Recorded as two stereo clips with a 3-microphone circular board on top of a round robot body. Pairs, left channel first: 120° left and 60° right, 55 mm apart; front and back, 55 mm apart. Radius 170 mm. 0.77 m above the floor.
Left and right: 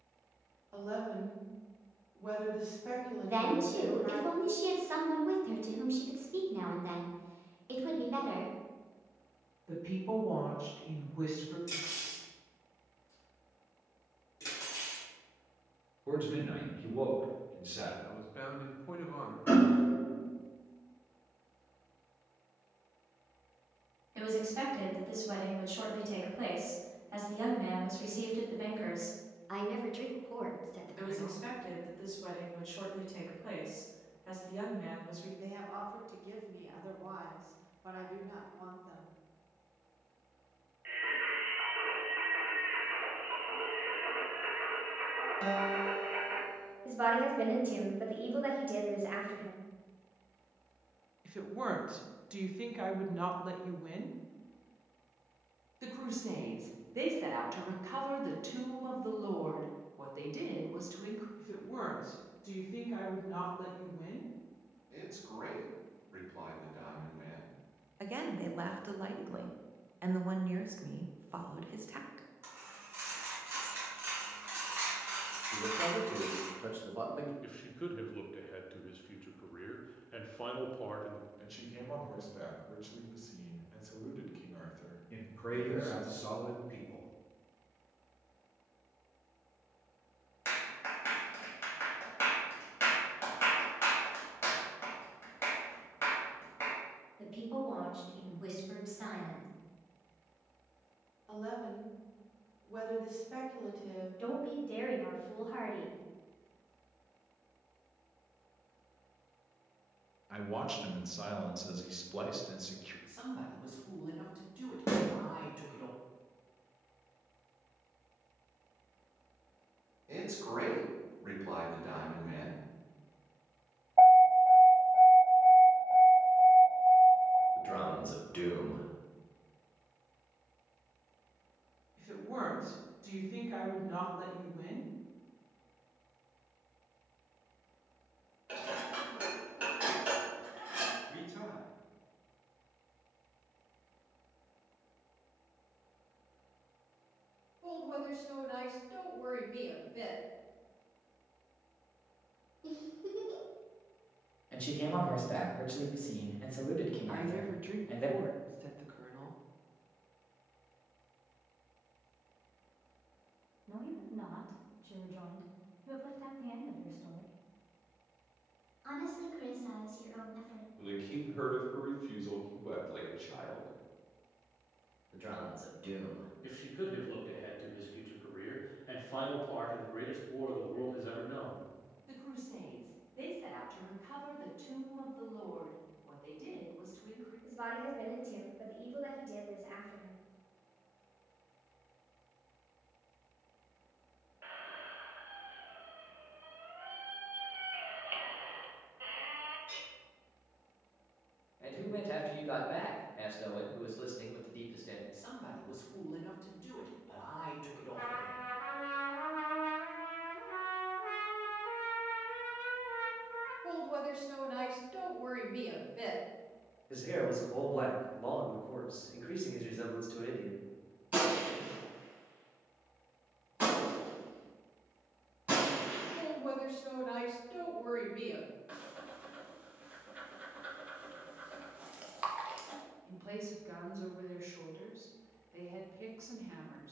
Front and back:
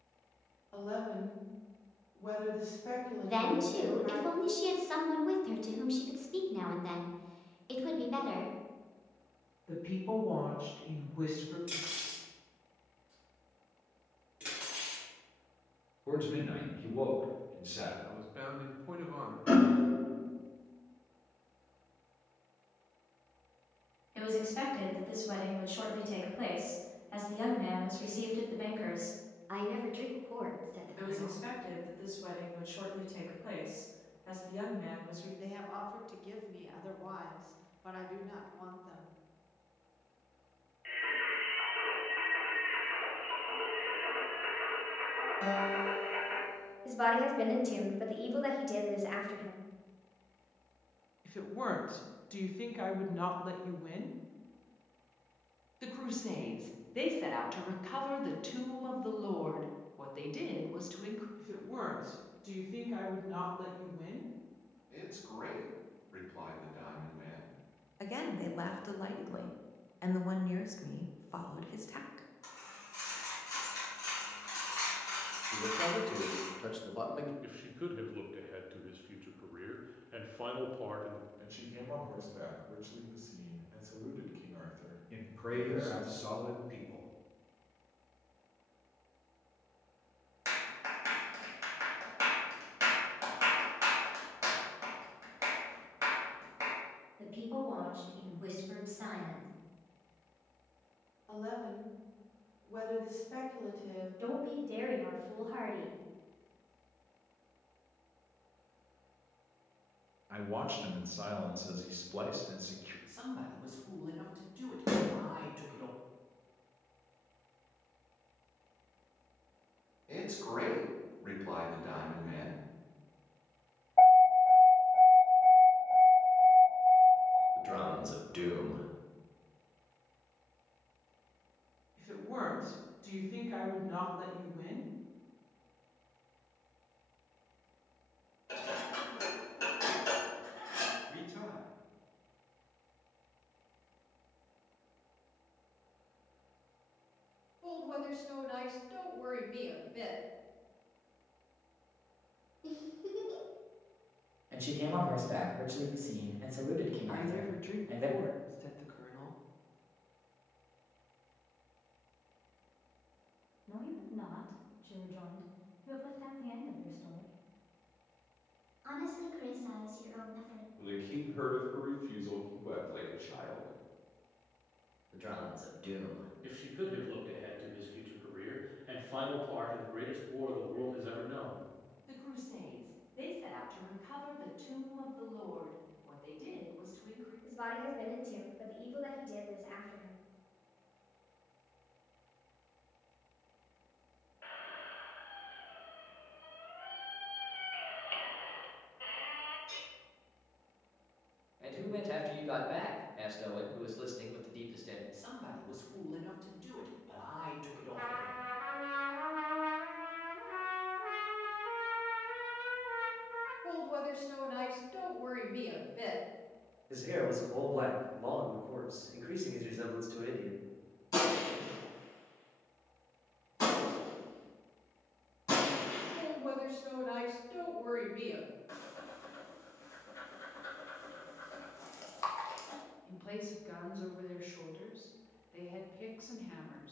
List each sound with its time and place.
0.7 s a woman speaking: 45° right, 1.5 m; by 4.2 s 40° left, 2 m
3.2 s a woman speaking: 80° right, 0.9 m
9.7 s a woman speaking: 40° right, 1.8 m
11.7 s cutlery clinking: 115° left, 1.2 m
16.1 s a man speaking: 25° right, 1.3 m
18.0 s a man speaking: 145° left, 0.6 m
19.5 s hammering: 70° left, 1.4 m
24.1 s a woman speaking: 50° right, 1.9 m
29.5 s a woman speaking: 145° right, 0.7 m
31.0 s a woman speaking: 45° left, 1.8 m
35.4 s a woman speaking: 80° right, 0.8 m
40.9 s singing: 105° right, 1.3 m
45.4 s a guitar: 50° left, 0.7 m
46.9 s a woman speaking: 95° right, 0.8 m
51.2 s a woman speaking: 15° right, 0.6 m
55.8 s a woman speaking: 75° right, 0.8 m
61.4 s a woman speaking: 105° left, 1.0 m
64.9 s a man speaking: 45° right, 1.5 m
68.0 s a woman speaking: 15° right, 0.5 m
72.4 s a dropped coin: 15° right, 0.8 m
75.5 s a man speaking: 75° right, 0.8 m
77.4 s a man speaking: 165° left, 0.5 m
81.4 s a man speaking: 150° right, 0.9 m
85.1 s a man speaking: 85° left, 0.9 m
90.5 s a clap: 160° left, 1.2 m
97.2 s a woman speaking: 140° right, 1.6 m
101.3 s a woman speaking: 20° left, 1.5 m
104.2 s a woman speaking: 170° right, 0.9 m
110.3 s a man speaking: 140° right, 0.7 m
113.1 s a man speaking: 120° right, 1.8 m
114.9 s a snare drum: 160° left, 0.5 m
120.1 s a man speaking: 55° right, 1.8 m
124.0 s an alarm: 40° right, 1.6 m
127.5 s a man speaking: 120° left, 1.0 m
132.0 s a woman speaking: 40° right, 1.5 m
138.5 s dishes clattering: 5° left, 1.4 m
141.1 s a man speaking: 60° right, 1.7 m
147.6 s a woman speaking: 80° right, 1.1 m
152.6 s a giggle: 45° right, 0.5 m
154.5 s a man speaking: straight behind, 1.0 m
157.1 s a woman speaking: 15° right, 0.5 m
163.7 s a woman speaking: 40° right, 0.9 m
168.8 s a woman speaking: 155° right, 1.1 m
170.8 s a man speaking: 25° left, 1.8 m
175.1 s a man speaking: 110° right, 1.5 m
176.4 s a man speaking: 125° left, 1.2 m
182.1 s a woman speaking: 25° right, 1.6 m
187.4 s a woman speaking: 40° right, 0.9 m
194.4 s a squeak: 30° right, 0.6 m
199.7 s a clink: straight ahead, 1.3 m
201.6 s a man speaking: 100° left, 1.1 m
205.1 s a man speaking: 90° left, 1.5 m
207.9 s a trumpet: 115° left, 1.5 m
213.6 s a woman speaking: 5° right, 1.1 m
216.9 s a man speaking: 175° right, 1.1 m
221.1 s a gunshot: 5° left, 1.7 m
226.2 s a woman speaking: 50° left, 1.7 m
228.7 s breathing: 5° left, 0.7 m
233.1 s a woman speaking: 50° right, 1.1 m